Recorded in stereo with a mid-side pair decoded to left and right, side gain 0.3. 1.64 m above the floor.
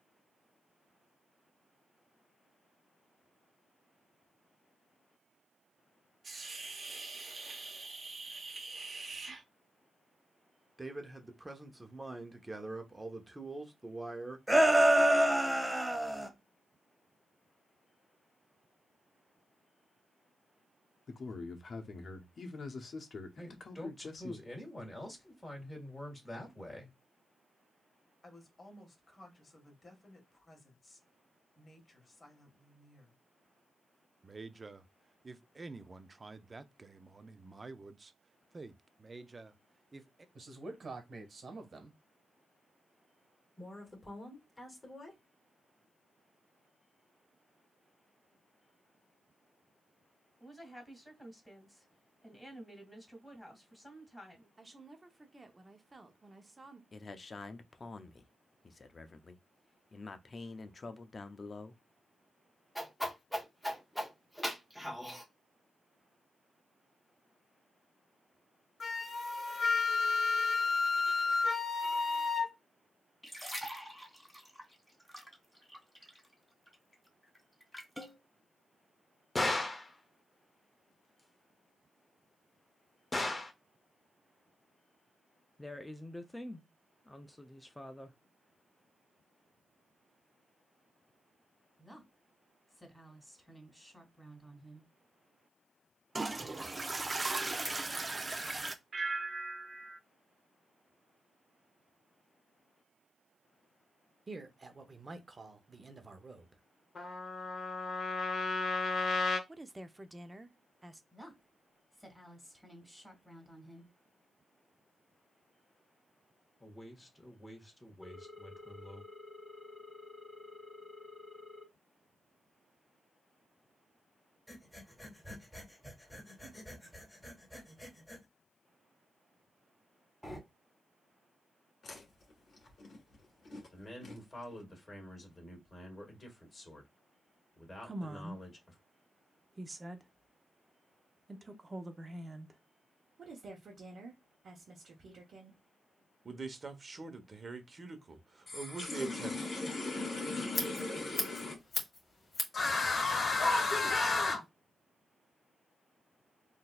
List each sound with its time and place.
6.2 s a hiss: 50° right, 1.1 m
10.8 s a man speaking: 20° right, 1.0 m
14.5 s a shout: 10° right, 1.6 m
21.1 s a man speaking: 60° left, 0.9 m
23.4 s a man speaking: 20° left, 2 m
28.2 s a woman speaking: 40° left, 1.7 m
34.2 s a man speaking: 35° right, 0.5 m
39.0 s a man speaking: 35° right, 0.6 m
40.4 s a man speaking: 55° right, 1.4 m
43.6 s a woman speaking: 35° left, 1.9 m
50.4 s a woman speaking: 5° left, 2.5 m
54.6 s a woman speaking: 30° right, 0.9 m
56.9 s a man speaking: 45° left, 0.6 m
62.8 s a whoosh: straight ahead, 1.1 m
68.8 s a flute: 60° left, 0.6 m
73.2 s a splash: straight ahead, 2.5 m
79.3 s a gunshot: 30° left, 0.8 m
85.6 s a woman speaking: 15° left, 0.5 m
91.8 s a woman speaking: 5° left, 2.5 m
96.2 s a toilet flushing: 30° right, 0.6 m
98.9 s a bell: 55° right, 0.7 m
104.3 s a man speaking: 35° right, 0.8 m
107.0 s a trumpet: 55° left, 1.2 m
109.5 s a woman speaking: 20° right, 0.6 m
111.1 s a woman speaking: straight ahead, 2 m
116.6 s a man speaking: 25° left, 1.6 m
118.0 s a ringtone: 5° right, 2.0 m
124.5 s breathing: 10° left, 2 m
130.2 s breathing: 5° left, 2.5 m
131.8 s chewing: 70° left, 1.6 m
133.6 s a man speaking: 35° left, 1.8 m
137.8 s a woman speaking: 30° right, 0.8 m
143.2 s a woman speaking: 70° right, 1.0 m
146.2 s a man speaking: 40° right, 1.0 m
148.5 s a running tap: 60° left, 2 m
150.6 s scissors: 55° left, 1.5 m
152.5 s a scream: 45° left, 2 m